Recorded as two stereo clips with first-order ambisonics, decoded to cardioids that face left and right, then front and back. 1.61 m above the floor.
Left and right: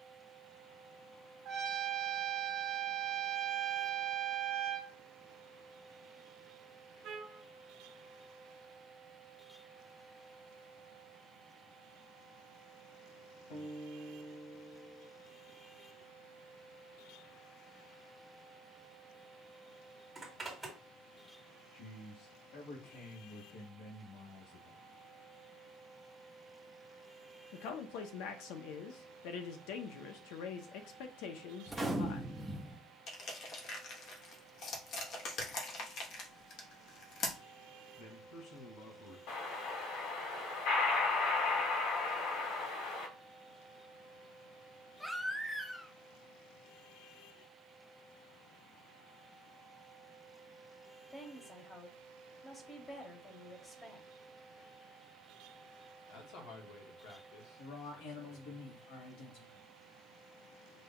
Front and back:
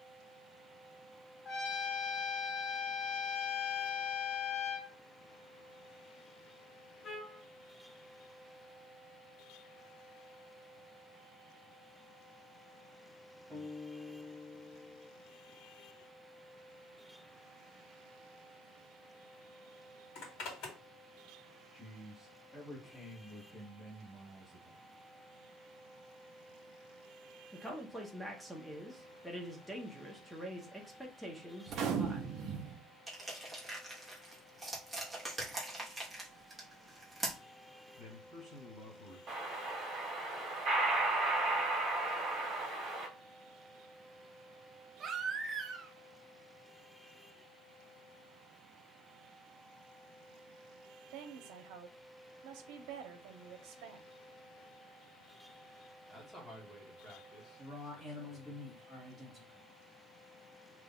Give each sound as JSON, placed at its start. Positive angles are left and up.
{"t": 1.4, "sound": "a trumpet", "azimuth_deg": -55, "distance_m": 2.0}
{"t": 7.0, "sound": "a trumpet", "azimuth_deg": -55, "distance_m": 0.6}
{"t": 13.5, "sound": "a guitar", "azimuth_deg": 100, "distance_m": 3.0}
{"t": 20.1, "sound": "a zipper", "azimuth_deg": -10, "distance_m": 2.0}
{"t": 21.7, "sound": "a man speaking", "azimuth_deg": 75, "distance_m": 2.5}
{"t": 27.5, "sound": "a man speaking", "azimuth_deg": 85, "distance_m": 0.9}
{"t": 31.7, "sound": "a gunshot", "azimuth_deg": -170, "distance_m": 0.7}
{"t": 33.1, "sound": "crushing", "azimuth_deg": 95, "distance_m": 1.0}
{"t": 38.0, "sound": "a man speaking", "azimuth_deg": 50, "distance_m": 2.5}
{"t": 39.3, "sound": "an explosion", "azimuth_deg": 120, "distance_m": 1.7}
{"t": 45.0, "sound": "a baby crying", "azimuth_deg": 170, "distance_m": 0.5}
{"t": 51.1, "sound": "a woman speaking", "azimuth_deg": 170, "distance_m": 0.9}
{"t": 56.1, "sound": "a man speaking", "azimuth_deg": 75, "distance_m": 1.5}
{"t": 57.6, "sound": "a man speaking", "azimuth_deg": 75, "distance_m": 2.5}